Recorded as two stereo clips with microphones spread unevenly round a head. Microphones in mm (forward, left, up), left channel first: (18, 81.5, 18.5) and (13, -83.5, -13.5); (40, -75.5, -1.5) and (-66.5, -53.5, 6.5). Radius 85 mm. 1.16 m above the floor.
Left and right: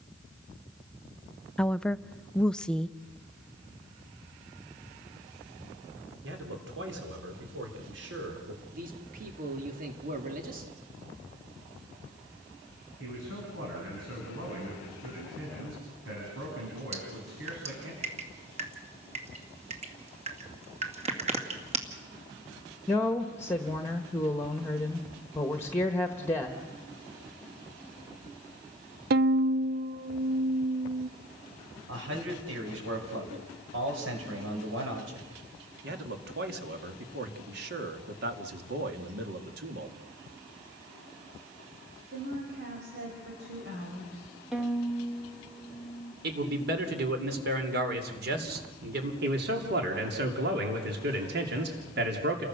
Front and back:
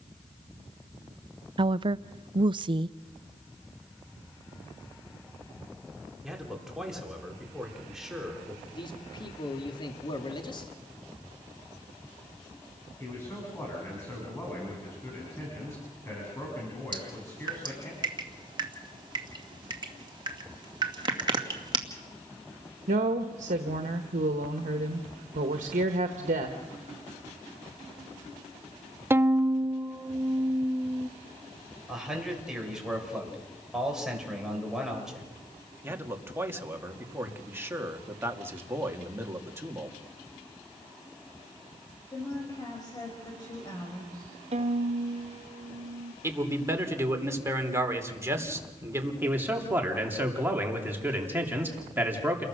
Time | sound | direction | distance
1.6 | a woman speaking | 175° right | 0.5 m
6.2 | a man speaking | 105° right | 4 m
8.7 | a man speaking | 55° right | 2.5 m
13.0 | a man speaking | 80° right | 7.5 m
16.9 | dripping | 145° right | 2.5 m
22.9 | a woman speaking | 165° left | 1.2 m
29.1 | a violin | 125° right | 0.5 m
31.9 | a man speaking | 105° right | 7 m
35.8 | a man speaking | 120° right | 2 m
42.1 | a woman speaking | 65° right | 6 m
44.5 | a violin | 175° right | 0.9 m
46.2 | a man speaking | 125° right | 3 m
49.2 | a man speaking | 120° right | 3 m